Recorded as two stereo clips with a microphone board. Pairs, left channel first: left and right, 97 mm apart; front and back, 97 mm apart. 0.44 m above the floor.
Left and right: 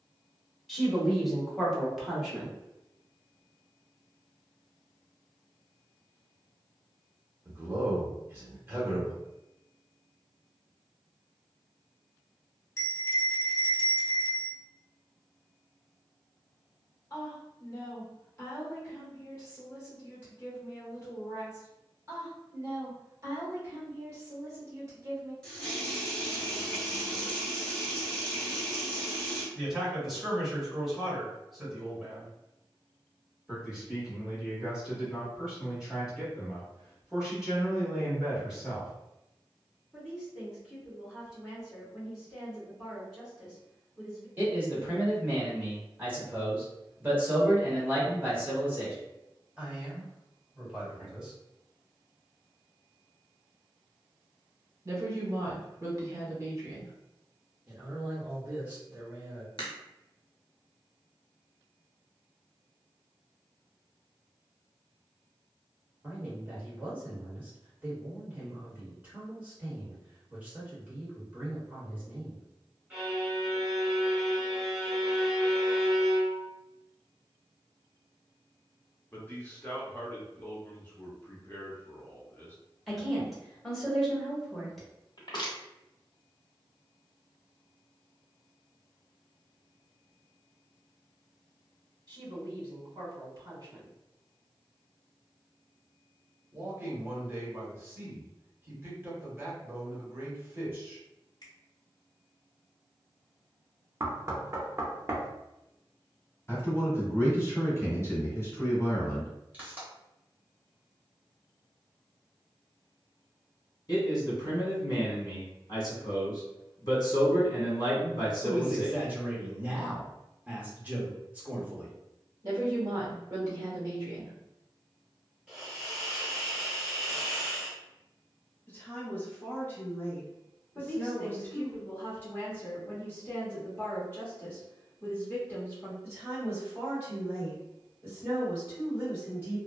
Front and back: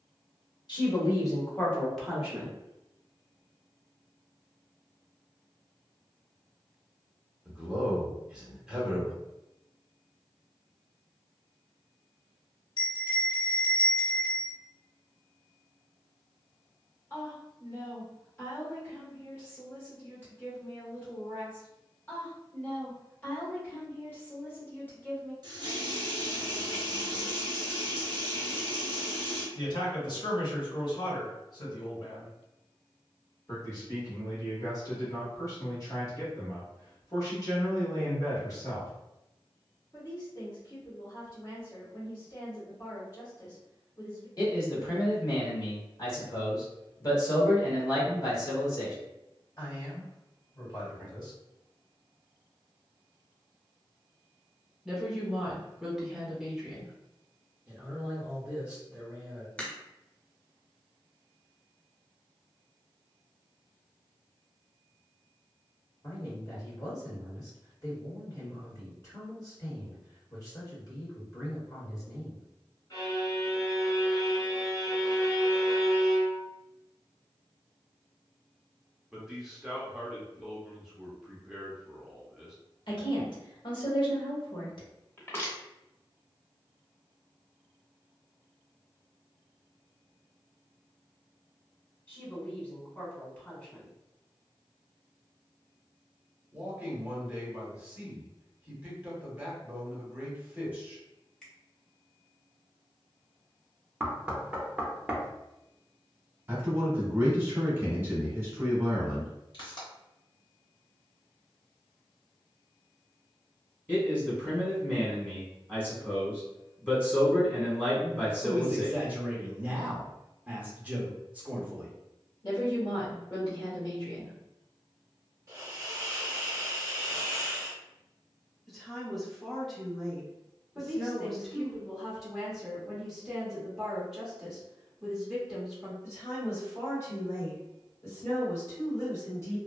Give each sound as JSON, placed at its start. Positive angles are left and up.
{"t": 0.7, "sound": "a woman speaking", "azimuth_deg": 0, "distance_m": 1.2}
{"t": 7.5, "sound": "a man speaking", "azimuth_deg": -110, "distance_m": 0.8}
{"t": 12.8, "sound": "a bell", "azimuth_deg": 30, "distance_m": 0.7}
{"t": 17.1, "sound": "a woman speaking", "azimuth_deg": 50, "distance_m": 1.2}
{"t": 22.1, "sound": "a woman speaking", "azimuth_deg": -55, "distance_m": 1.3}
{"t": 25.4, "sound": "a running tap", "azimuth_deg": 170, "distance_m": 0.9}
{"t": 29.6, "sound": "a man speaking", "azimuth_deg": 0, "distance_m": 1.6}
{"t": 33.5, "sound": "a man speaking", "azimuth_deg": -5, "distance_m": 1.1}
{"t": 39.9, "sound": "a woman speaking", "azimuth_deg": -5, "distance_m": 1.5}
{"t": 44.4, "sound": "a man speaking", "azimuth_deg": -25, "distance_m": 1.5}
{"t": 49.6, "sound": "a man speaking", "azimuth_deg": -10, "distance_m": 1.6}
{"t": 54.9, "sound": "a woman speaking", "azimuth_deg": -95, "distance_m": 0.9}
{"t": 57.7, "sound": "a man speaking", "azimuth_deg": -120, "distance_m": 0.8}
{"t": 59.6, "sound": "a crack", "azimuth_deg": 75, "distance_m": 0.8}
{"t": 66.0, "sound": "a man speaking", "azimuth_deg": -25, "distance_m": 1.8}
{"t": 72.9, "sound": "a violin", "azimuth_deg": -15, "distance_m": 0.9}
{"t": 79.1, "sound": "a man speaking", "azimuth_deg": 105, "distance_m": 0.8}
{"t": 82.9, "sound": "a woman speaking", "azimuth_deg": 0, "distance_m": 1.2}
{"t": 85.2, "sound": "crushing", "azimuth_deg": 60, "distance_m": 0.9}
{"t": 92.1, "sound": "a woman speaking", "azimuth_deg": -65, "distance_m": 1.5}
{"t": 96.5, "sound": "a man speaking", "azimuth_deg": -125, "distance_m": 0.9}
{"t": 101.4, "sound": "a finger snap", "azimuth_deg": 80, "distance_m": 1.1}
{"t": 104.0, "sound": "knocking", "azimuth_deg": -115, "distance_m": 0.5}
{"t": 106.5, "sound": "a man speaking", "azimuth_deg": 125, "distance_m": 1.1}
{"t": 109.5, "sound": "a pop", "azimuth_deg": -15, "distance_m": 1.5}
{"t": 113.9, "sound": "a man speaking", "azimuth_deg": 70, "distance_m": 1.4}
{"t": 118.4, "sound": "a man speaking", "azimuth_deg": -135, "distance_m": 0.8}
{"t": 122.4, "sound": "a woman speaking", "azimuth_deg": -50, "distance_m": 1.3}
{"t": 125.5, "sound": "a hiss", "azimuth_deg": -175, "distance_m": 1.1}
{"t": 128.7, "sound": "a woman speaking", "azimuth_deg": 85, "distance_m": 0.9}
{"t": 130.8, "sound": "a woman speaking", "azimuth_deg": 100, "distance_m": 1.0}
{"t": 136.0, "sound": "a woman speaking", "azimuth_deg": -35, "distance_m": 1.7}